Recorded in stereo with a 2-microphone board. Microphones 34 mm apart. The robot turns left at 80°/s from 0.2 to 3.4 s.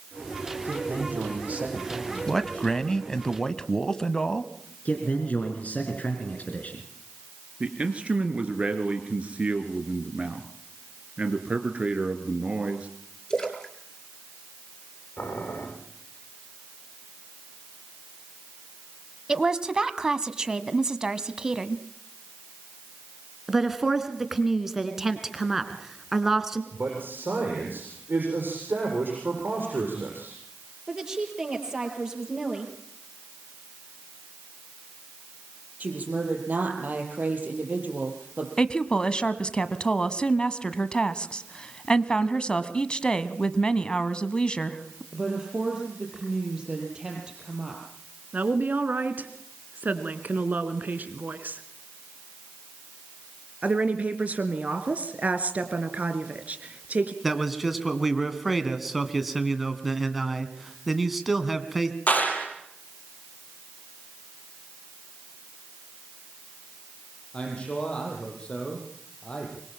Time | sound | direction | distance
0.7 | a man speaking | 70° right | 8.5 m
2.3 | a man speaking | 10° left (ahead or behind) | 1.1 m
4.8 | a man speaking | 40° left (ahead or behind) | 3 m
7.6 | a man speaking | 40° right (ahead or behind) | 3 m
13.3 | a splash | 20° left (ahead or behind) | 4 m
15.2 | boiling | 75° left (ahead or behind) | 9 m
19.3 | a woman speaking | 20° right (ahead or behind) | 1.2 m
23.5 | a woman speaking | 10° right (ahead or behind) | 2.5 m
26.7 | a man speaking | 80° right | 7 m
30.9 | a woman speaking | 20° right (ahead or behind) | 5 m
35.8 | a woman speaking | 55° right (ahead or behind) | 5.5 m
38.6 | a woman speaking | 30° left (ahead or behind) | 1.2 m
45.1 | a woman speaking | 25° right (ahead or behind) | 5 m
48.3 | a woman speaking | 55° right (ahead or behind) | 1.9 m
53.6 | a woman speaking | 45° right (ahead or behind) | 2.5 m
57.2 | a man speaking | 5° right (ahead or behind) | 2 m
62.1 | a clap | 45° left (ahead or behind) | 4 m
67.3 | a man speaking | 30° left (ahead or behind) | 7 m